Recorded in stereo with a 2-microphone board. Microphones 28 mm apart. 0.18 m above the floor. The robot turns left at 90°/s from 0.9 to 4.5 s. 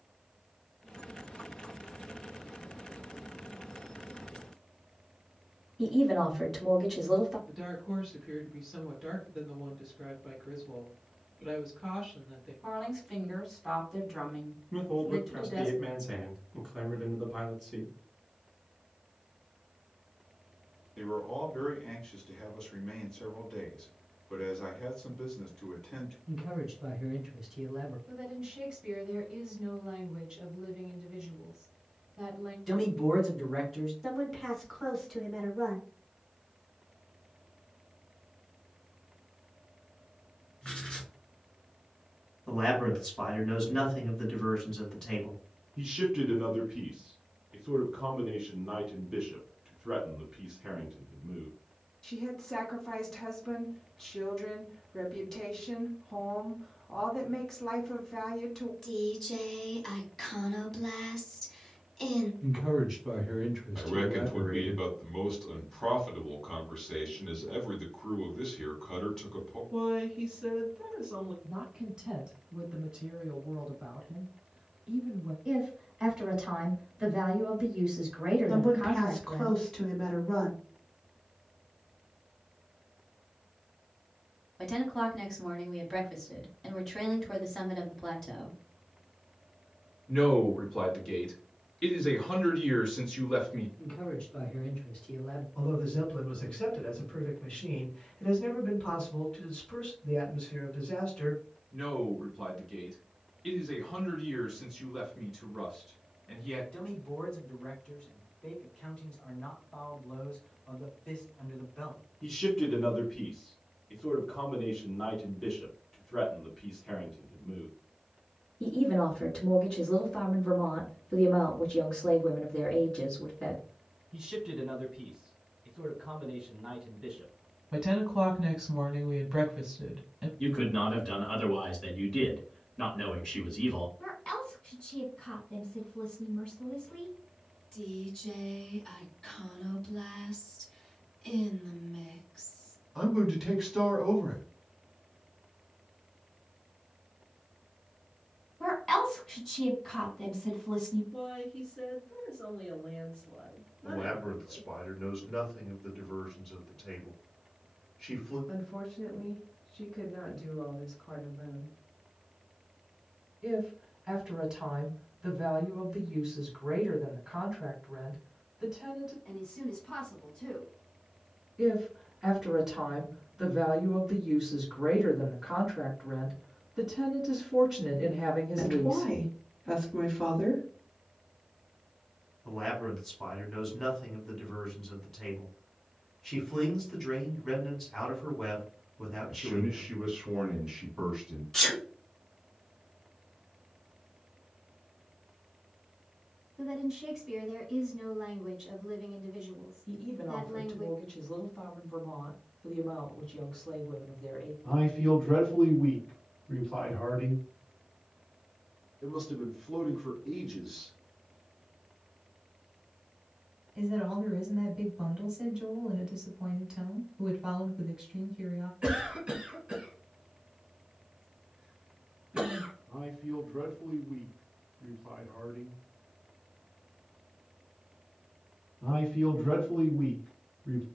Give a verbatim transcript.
He even offered to mortgage his little The dark horse appeared to be somewhat darker than the one described by Griswold, but I was cautioned that they Carling's fingers stopped their drumming, Mchold slid to the pressed the desk. ape man's hand and clambered into the pilot's seat. They were all very anxious to have us remain several days, but as I had some business to attend to... Encouraged by her interest, he elaborated. So that in Shakespeare there is no language of living individuals. That language... Don't need boards of directors. Someone passed close to him at a run. The labyrinth spider knows nothing of the diversions at the table. He shifted another piece, a sort of combination knight and bishop, to threaten the piece Harrington had moved. She had sacrificed husband, children, reputation, home, all that makes life of value to... D J Iconoblast in... Encouraged by her interest. I reckon it would be about the most unprofitable conversation as ever the crew of this here cutter took a po... Why, he said, that is only... Not content with the material world about him, even when... If, after a time, the value of the use is greater than the contract... Someone passed close to him at a run. By ten o'clock next morning, we had breakfasted, and were trailing toward the summit of the plateau. No, replied the gate. It is a hundred years since you left me. Encouraged by her interest, he elaborated. Although the Zeppelin was accepted as a perfect machine, it has never been possible to disperse the atmosphere of disaster. No, replied the gate. It is a hundred years since you left me to rust, and yet... Dummy boards of directors and fake accountings are not foul blows of the fist under the belt. He shifted another piece, a sort of combination knight and bishop, to threaten the piece Harrington had moved. He even offered to mortgage his little farm in Vermont for the amount which young slave women of their ages would fed. He shifted another piece, a sort of combination knight and bishop. By ten o'clock next morning we had breakfasted, and... You could not have done otherwise than you did, not knowing she was evil. Where else could she have caught them, said Felicity mercilessly. D J Iconoblast in the mix. I'm going to take Star over it. Where else could she have caught them, said Felicity. Why, he said, that is only a landslide. The labyrinth spider knows nothing of the diversions of the table. She flew... Unfortunately, she could not do all this quite alone. If, after a time, the value of the use is greater than the contract rent, the tenant... And as soon as possible, too. If, after a time, the value of the use is greater than the contract rent, the tenant is fortunate in having his and lease. Why? Asked my father. The labyrinth spider knows nothing of the diversions of the table. She flings the drained remnants out of her web without chewing. As soon as she was sworn in, she burst in. So that in Shakespeare there is no language of living individuals. He even that offered language... to mortgage his little farm in Vermont for the amount which young slave women of their age... I feel dreadfully weak, replied Harding. It must have been floating for ages. Is that all there is in that big bundle, said Joel in a disappointed tone, who had followed with extreme curiosity. I feel dreadfully weak, replied Harding. I feel dreadfully weak, replied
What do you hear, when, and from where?
5.8 s a woman speaking: 5° left (ahead or behind), 1.1 m
7.5 s a woman speaking: 10° left (ahead or behind), 1.5 m
12.6 s a woman speaking: 5° left (ahead or behind), 1.3 m
14.7 s a man speaking: 5° left (ahead or behind), 1.6 m
21.0 s a man speaking: 25° left (ahead or behind), 1.0 m
26.3 s a man speaking: 15° right (ahead or behind), 1.0 m
28.1 s a woman speaking: 25° right (ahead or behind), 1.1 m
32.7 s a man speaking: 5° left (ahead or behind), 1.3 m
34.0 s a woman speaking: 10° left (ahead or behind), 1.4 m
40.6 s writing: 35° left (ahead or behind), 1.8 m
42.5 s a man speaking: 20° left (ahead or behind), 1.5 m
45.8 s a man speaking: 25° right (ahead or behind), 1.3 m
52.0 s a woman speaking: 15° left (ahead or behind), 1.0 m
58.8 s a woman speaking: 20° left (ahead or behind), 1.0 m
62.4 s a man speaking: centre (ahead or behind), 1.2 m
63.8 s a man speaking: 20° left (ahead or behind), 1.2 m
69.7 s a woman speaking: 20° right (ahead or behind), 1.6 m
71.4 s a woman speaking: 30° right (ahead or behind), 1.2 m
75.5 s a woman speaking: 15° right (ahead or behind), 1.0 m
78.5 s a woman speaking: 25° left (ahead or behind), 1.2 m
84.6 s a woman speaking: 15° left (ahead or behind), 1.0 m
90.1 s a man speaking: 35° left (ahead or behind), 1.4 m
93.8 s a man speaking: 45° left (ahead or behind), 1.3 m
95.5 s a man speaking: 45° left (ahead or behind), 1.9 m
101.7 s a man speaking: 5° left (ahead or behind), 1.6 m
106.7 s a man speaking: 45° left (ahead or behind), 1.5 m
112.2 s a man speaking: 10° left (ahead or behind), 1.3 m
118.6 s a woman speaking: 35° left (ahead or behind), 1.9 m
124.1 s a man speaking: 25° right (ahead or behind), 1.2 m
127.7 s a woman speaking: 25° right (ahead or behind), 1.4 m
130.4 s a man speaking: 30° left (ahead or behind), 1.5 m
134.0 s a woman speaking: 40° left (ahead or behind), 1.8 m
137.7 s a woman speaking: 25° left (ahead or behind), 1.8 m
142.9 s a man speaking: 5° right (ahead or behind), 1.1 m
148.6 s a woman speaking: 15° left (ahead or behind), 1.6 m
151.1 s a woman speaking: 30° left (ahead or behind), 1.7 m
153.8 s a man speaking: 20° left (ahead or behind), 1.7 m
158.5 s a woman speaking: 10° left (ahead or behind), 1.5 m
163.4 s a woman speaking: 20° right (ahead or behind), 1.5 m
169.2 s a woman speaking: 40° left (ahead or behind), 1.4 m
171.6 s a woman speaking: 5° right (ahead or behind), 1.9 m
178.6 s a woman speaking: 25° left (ahead or behind), 1.8 m
182.4 s a man speaking: 10° left (ahead or behind), 1.1 m
189.3 s a man speaking: 20° right (ahead or behind), 1.3 m
191.5 s a sneeze: 20° left (ahead or behind), 1.0 m
196.6 s a woman speaking: 5° right (ahead or behind), 1.1 m
199.9 s a woman speaking: 30° left (ahead or behind), 1.2 m
204.6 s a man speaking: 40° left (ahead or behind), 1.8 m
209.0 s a man speaking: 5° right (ahead or behind), 1.1 m
213.8 s a woman speaking: 25° right (ahead or behind), 1.2 m
218.8 s a cough: 30° right (ahead or behind), 1.4 m
222.9 s a man speaking: 5° right (ahead or behind), 1.2 m
228.8 s a man speaking: 50° left (ahead or behind), 1.9 m